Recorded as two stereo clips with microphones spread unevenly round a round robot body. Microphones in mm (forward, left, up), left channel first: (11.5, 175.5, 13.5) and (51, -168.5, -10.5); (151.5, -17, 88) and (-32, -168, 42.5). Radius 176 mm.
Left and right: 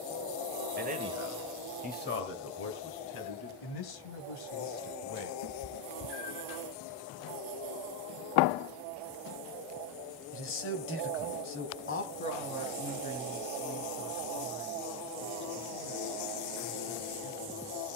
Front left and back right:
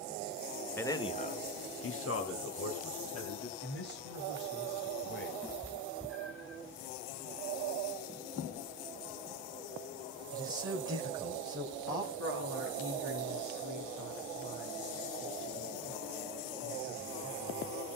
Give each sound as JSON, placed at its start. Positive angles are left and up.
{"t": 0.8, "sound": "a man speaking", "azimuth_deg": -55, "distance_m": 1.6}
{"t": 3.6, "sound": "a man speaking", "azimuth_deg": 90, "distance_m": 2.5}
{"t": 5.4, "sound": "a cat meowing", "azimuth_deg": 130, "distance_m": 1.3}
{"t": 10.3, "sound": "a man speaking", "azimuth_deg": 155, "distance_m": 2.5}
{"t": 12.2, "sound": "a woman speaking", "azimuth_deg": 170, "distance_m": 4.5}